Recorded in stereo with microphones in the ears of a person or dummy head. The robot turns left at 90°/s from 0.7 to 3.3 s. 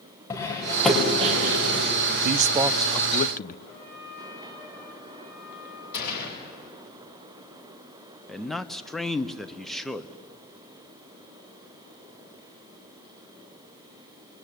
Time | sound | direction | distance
0.3 | cutlery clinking | 15° left (ahead or behind) | 5.5 m
2.2 | a man speaking | 130° right | 0.6 m
3.7 | a trumpet | 20° left (ahead or behind) | 10 m
5.9 | a gunshot | 60° left (ahead or behind) | 6.5 m
8.3 | a man speaking | 5° left (ahead or behind) | 0.9 m